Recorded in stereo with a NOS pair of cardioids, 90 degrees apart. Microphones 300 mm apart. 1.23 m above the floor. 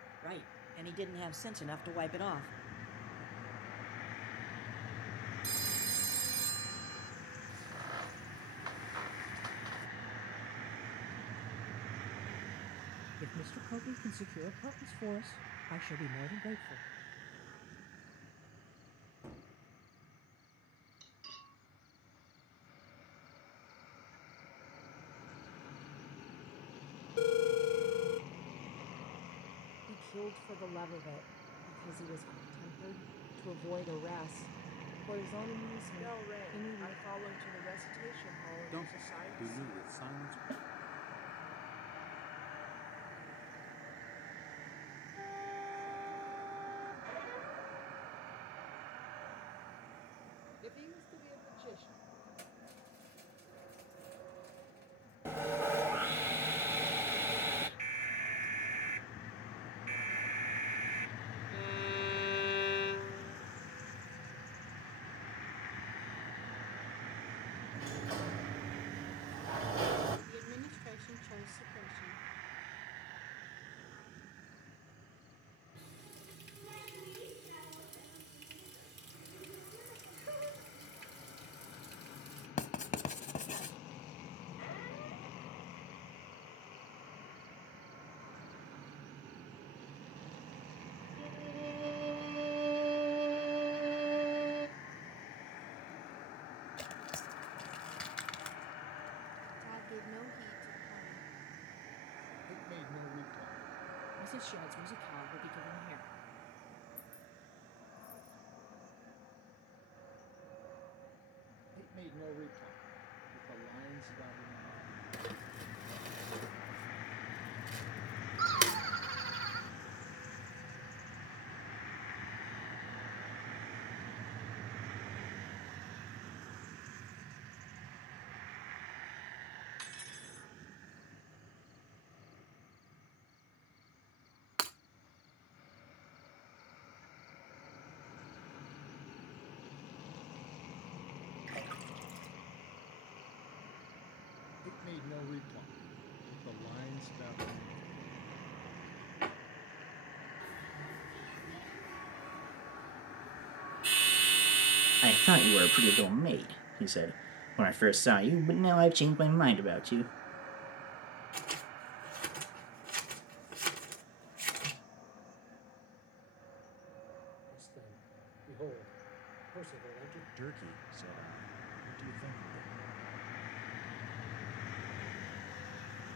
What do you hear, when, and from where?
0.2 s a man speaking: 40° right, 1.4 m; by 2.5 s 55° left, 0.7 m
5.4 s a phone ringing: 45° right, 0.9 m
7.5 s a crack: 15° right, 0.8 m
13.2 s a man speaking: 35° right, 0.5 m
19.2 s a gunshot: 10° right, 0.6 m
21.0 s cutlery clinking: 55° right, 2 m
27.2 s a phone ringing: 65° left, 0.7 m
29.9 s a woman speaking: 10° left, 0.8 m
35.9 s a woman speaking: 5° left, 0.9 m
38.7 s a man speaking: 10° right, 0.8 m
40.5 s a snare drum: 45° right, 1.3 m
45.1 s a flute: 15° right, 1.6 m
47.0 s a squeak: 70° right, 2.5 m
50.6 s a woman speaking: 20° right, 1.2 m
52.4 s keys jangling: 35° right, 1.9 m
55.2 s sawing: 5° right, 1.2 m
57.8 s an alarm: 25° right, 1.1 m
61.5 s a violin: 35° left, 0.9 m
67.8 s a sliding door: 45° right, 2.5 m
70.3 s a woman speaking: 35° right, 1.6 m
75.8 s a running tap: 35° right, 1.7 m
82.6 s writing: 25° left, 0.9 m
84.6 s a squeak: 50° left, 0.8 m
91.2 s a violin: 50° right, 1.6 m
96.8 s tearing paper: 5° left, 1.0 m
99.6 s a woman speaking: 60° right, 1.7 m
102.5 s a man speaking: 40° right, 0.9 m
104.2 s a woman speaking: 65° right, 1.6 m
107.0 s keys jangling: 5° right, 1.1 m
111.8 s a man speaking: 50° right, 1.6 m
115.1 s crumpling: 25° right, 1.5 m
118.4 s laughter: 40° right, 1.2 m
129.8 s cutlery clinking: 65° right, 2.5 m
134.6 s breaking glass: 60° right, 1.0 m
141.5 s a splash: 45° right, 1.6 m
144.6 s a man speaking: 40° left, 0.5 m
147.4 s a drawer: 30° right, 1.3 m
150.4 s a bell: 45° right, 2 m
155.0 s a man speaking: 55° right, 1.1 m
161.3 s scissors: 30° right, 1.3 m
167.5 s a man speaking: 50° right, 2.5 m
170.4 s a man speaking: 55° right, 0.5 m